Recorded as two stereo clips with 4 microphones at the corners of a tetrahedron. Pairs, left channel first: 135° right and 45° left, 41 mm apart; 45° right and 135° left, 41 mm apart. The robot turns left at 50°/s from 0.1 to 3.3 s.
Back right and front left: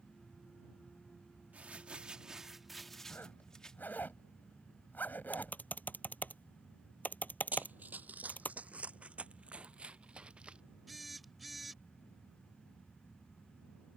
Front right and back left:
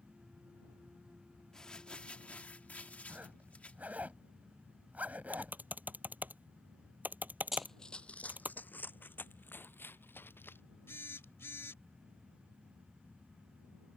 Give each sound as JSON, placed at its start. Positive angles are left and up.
{"t": 1.5, "sound": "crumpling", "azimuth_deg": 20}
{"t": 3.1, "sound": "a zipper", "azimuth_deg": -165}
{"t": 5.3, "sound": "typing on a keyboard", "azimuth_deg": 180}
{"t": 7.5, "sound": "running footsteps", "azimuth_deg": 55}
{"t": 10.9, "sound": "a phone buzzing", "azimuth_deg": -45}